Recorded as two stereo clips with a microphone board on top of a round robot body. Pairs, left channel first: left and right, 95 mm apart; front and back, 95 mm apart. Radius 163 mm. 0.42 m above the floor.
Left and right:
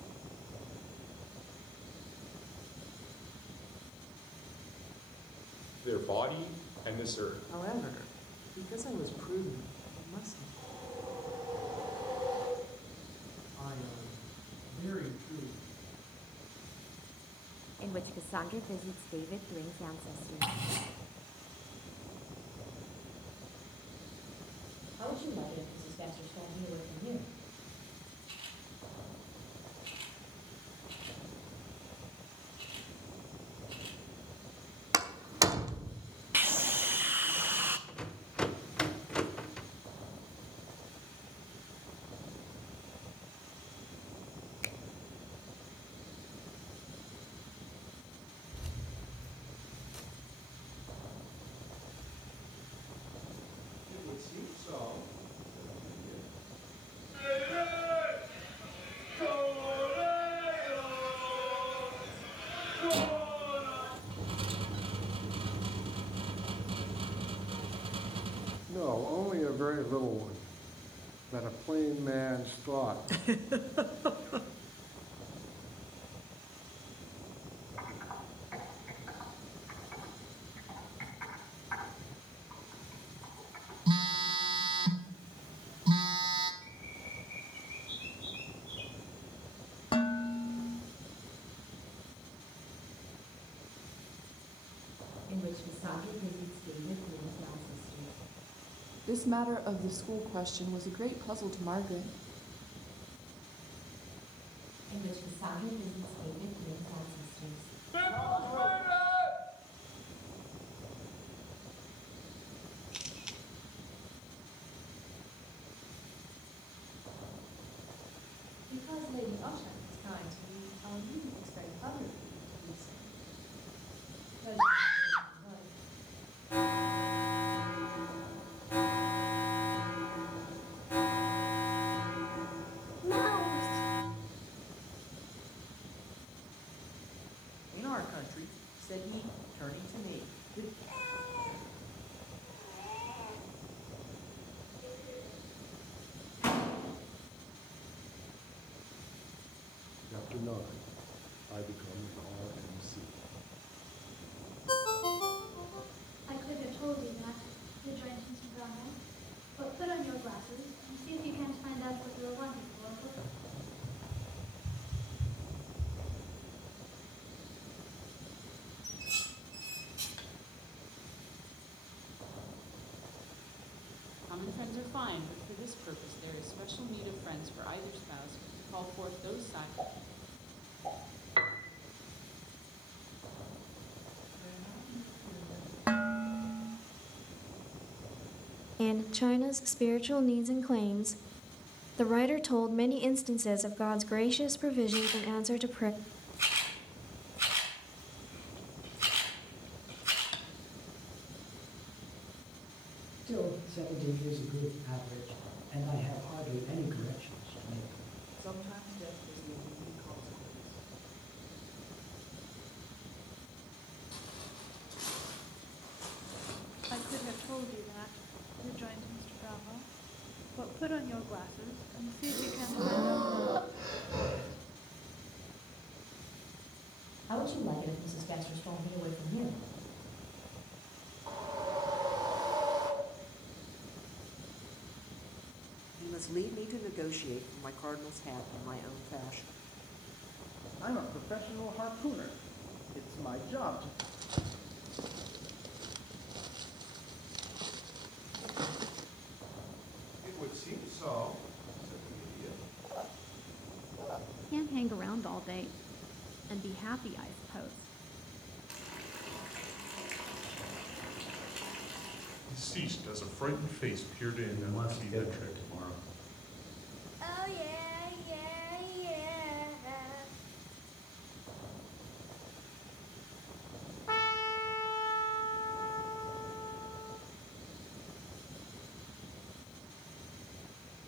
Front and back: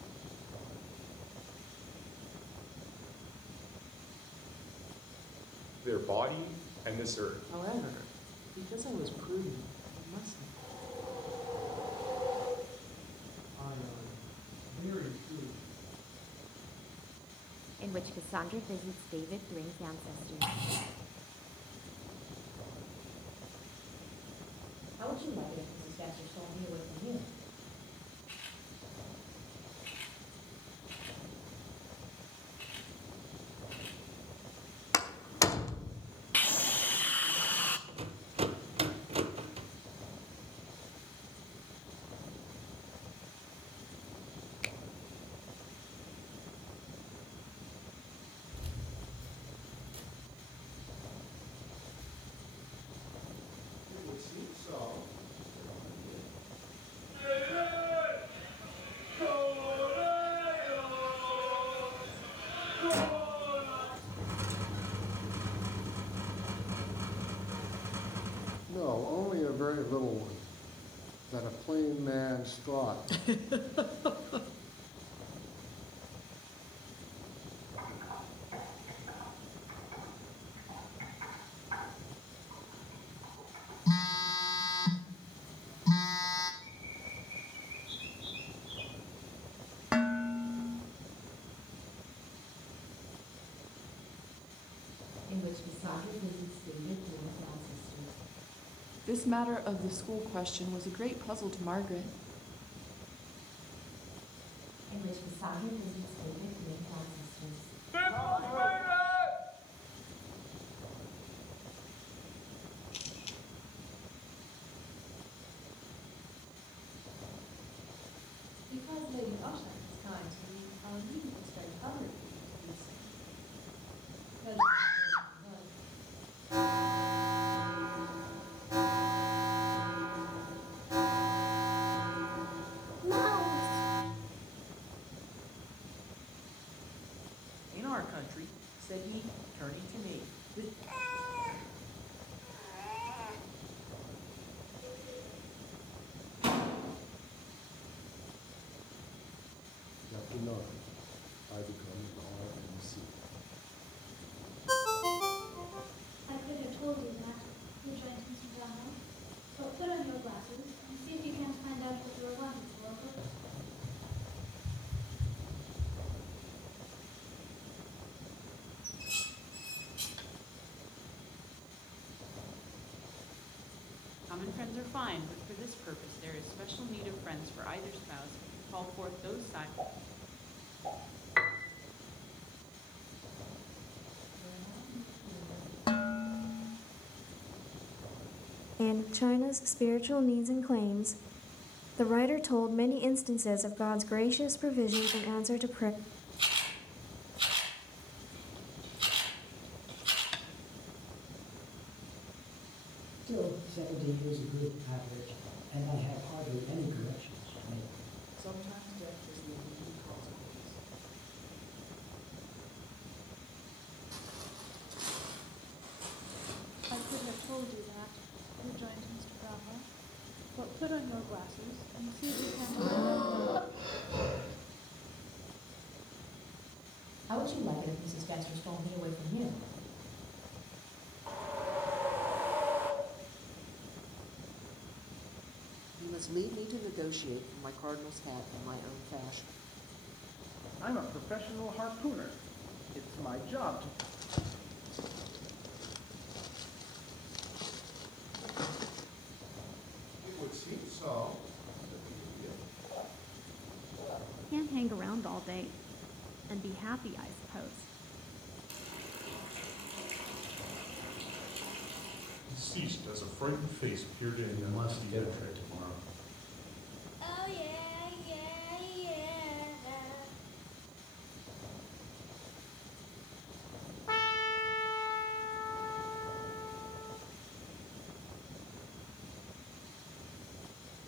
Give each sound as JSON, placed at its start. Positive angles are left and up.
{"t": 5.8, "sound": "a man speaking", "azimuth_deg": 125, "distance_m": 1.8}
{"t": 7.5, "sound": "a woman speaking", "azimuth_deg": 150, "distance_m": 1.7}
{"t": 10.6, "sound": "a whoosh", "azimuth_deg": -140, "distance_m": 5.0}
{"t": 13.6, "sound": "a man speaking", "azimuth_deg": 175, "distance_m": 5.0}
{"t": 17.8, "sound": "a woman speaking", "azimuth_deg": 125, "distance_m": 0.9}
{"t": 20.4, "sound": "ticking", "azimuth_deg": -150, "distance_m": 7.0}
{"t": 25.0, "sound": "a woman speaking", "azimuth_deg": -140, "distance_m": 2.5}
{"t": 28.3, "sound": "a camera shutter", "azimuth_deg": -70, "distance_m": 3.0}
{"t": 34.9, "sound": "a door slam", "azimuth_deg": -45, "distance_m": 1.0}
{"t": 36.3, "sound": "a scream", "azimuth_deg": -50, "distance_m": 1.3}
{"t": 37.9, "sound": "a rattle", "azimuth_deg": 170, "distance_m": 0.7}
{"t": 44.6, "sound": "a finger snap", "azimuth_deg": 70, "distance_m": 0.7}
{"t": 48.5, "sound": "keys jangling", "azimuth_deg": -175, "distance_m": 1.9}
{"t": 53.9, "sound": "a man speaking", "azimuth_deg": -150, "distance_m": 6.5}
{"t": 57.1, "sound": "singing", "azimuth_deg": -175, "distance_m": 4.0}
{"t": 62.9, "sound": "a rattle", "azimuth_deg": -115, "distance_m": 0.5}
{"t": 68.7, "sound": "a man speaking", "azimuth_deg": -25, "distance_m": 1.7}
{"t": 73.1, "sound": "a giggle", "azimuth_deg": -30, "distance_m": 0.9}
{"t": 77.8, "sound": "typing on a keyboard", "azimuth_deg": 180, "distance_m": 7.0}
{"t": 83.9, "sound": "a phone buzzing", "azimuth_deg": -55, "distance_m": 0.6}
{"t": 86.6, "sound": "a bird", "azimuth_deg": 160, "distance_m": 4.5}
{"t": 89.9, "sound": "dishes clattering", "azimuth_deg": 100, "distance_m": 1.4}
{"t": 95.3, "sound": "a woman speaking", "azimuth_deg": -145, "distance_m": 6.5}
{"t": 99.1, "sound": "a woman speaking", "azimuth_deg": -100, "distance_m": 1.3}
{"t": 104.9, "sound": "a woman speaking", "azimuth_deg": -130, "distance_m": 4.5}
{"t": 107.9, "sound": "a shout", "azimuth_deg": 70, "distance_m": 2.5}
{"t": 112.9, "sound": "a camera shutter", "azimuth_deg": -5, "distance_m": 1.1}
{"t": 118.7, "sound": "a woman speaking", "azimuth_deg": -145, "distance_m": 3.0}
{"t": 124.6, "sound": "a scream", "azimuth_deg": 0, "distance_m": 0.9}
{"t": 126.5, "sound": "an alarm", "azimuth_deg": 150, "distance_m": 2.0}
{"t": 133.0, "sound": "a child speaking", "azimuth_deg": 135, "distance_m": 1.0}
{"t": 137.7, "sound": "a man speaking", "azimuth_deg": 135, "distance_m": 1.8}
{"t": 140.8, "sound": "a cat meowing", "azimuth_deg": 90, "distance_m": 1.7}
{"t": 144.8, "sound": "a door slam", "azimuth_deg": 160, "distance_m": 5.5}
{"t": 150.1, "sound": "a man speaking", "azimuth_deg": -15, "distance_m": 1.8}
{"t": 154.7, "sound": "a ringtone", "azimuth_deg": 90, "distance_m": 0.6}
{"t": 156.3, "sound": "a woman speaking", "azimuth_deg": -170, "distance_m": 7.5}
{"t": 163.2, "sound": "running footsteps", "azimuth_deg": 160, "distance_m": 5.0}
{"t": 168.8, "sound": "dishes clattering", "azimuth_deg": -145, "distance_m": 4.5}
{"t": 170.2, "sound": "tapping", "azimuth_deg": 140, "distance_m": 2.5}
{"t": 174.3, "sound": "a woman speaking", "azimuth_deg": -105, "distance_m": 1.9}
{"t": 179.8, "sound": "a pop", "azimuth_deg": 160, "distance_m": 7.5}
{"t": 181.4, "sound": "a piano", "azimuth_deg": -90, "distance_m": 1.9}
{"t": 184.4, "sound": "a woman speaking", "azimuth_deg": -175, "distance_m": 5.5}
{"t": 185.9, "sound": "dishes clattering", "azimuth_deg": -15, "distance_m": 1.0}
{"t": 188.8, "sound": "a woman speaking", "azimuth_deg": 10, "distance_m": 0.8}
{"t": 194.9, "sound": "a camera shutter", "azimuth_deg": -155, "distance_m": 8.0}
{"t": 200.3, "sound": "tapping", "azimuth_deg": 85, "distance_m": 1.8}
{"t": 203.3, "sound": "a man speaking", "azimuth_deg": -170, "distance_m": 6.5}
{"t": 208.4, "sound": "a woman speaking", "azimuth_deg": -160, "distance_m": 3.0}
{"t": 214.1, "sound": "footsteps", "azimuth_deg": 125, "distance_m": 1.5}
{"t": 216.9, "sound": "a woman speaking", "azimuth_deg": 160, "distance_m": 1.3}
{"t": 222.2, "sound": "a gasp", "azimuth_deg": -45, "distance_m": 0.6}
{"t": 223.7, "sound": "breathing", "azimuth_deg": -145, "distance_m": 6.0}
{"t": 227.3, "sound": "a woman speaking", "azimuth_deg": 135, "distance_m": 3.5}
{"t": 231.3, "sound": "a whoosh", "azimuth_deg": -120, "distance_m": 2.0}
{"t": 236.0, "sound": "a woman speaking", "azimuth_deg": 150, "distance_m": 1.2}
{"t": 240.8, "sound": "a man speaking", "azimuth_deg": 70, "distance_m": 1.6}
{"t": 244.0, "sound": "a drawer", "azimuth_deg": -45, "distance_m": 0.6}
{"t": 250.2, "sound": "a man speaking", "azimuth_deg": -165, "distance_m": 4.5}
{"t": 252.8, "sound": "a squeak", "azimuth_deg": 0, "distance_m": 0.8}
{"t": 254.5, "sound": "a woman speaking", "azimuth_deg": 140, "distance_m": 0.8}
{"t": 258.7, "sound": "a running tap", "azimuth_deg": -170, "distance_m": 3.0}
{"t": 262.5, "sound": "a man speaking", "azimuth_deg": 175, "distance_m": 3.0}
{"t": 264.5, "sound": "a man speaking", "azimuth_deg": 150, "distance_m": 3.0}
{"t": 267.2, "sound": "singing", "azimuth_deg": -30, "distance_m": 1.2}
{"t": 274.1, "sound": "a trumpet", "azimuth_deg": 40, "distance_m": 2.0}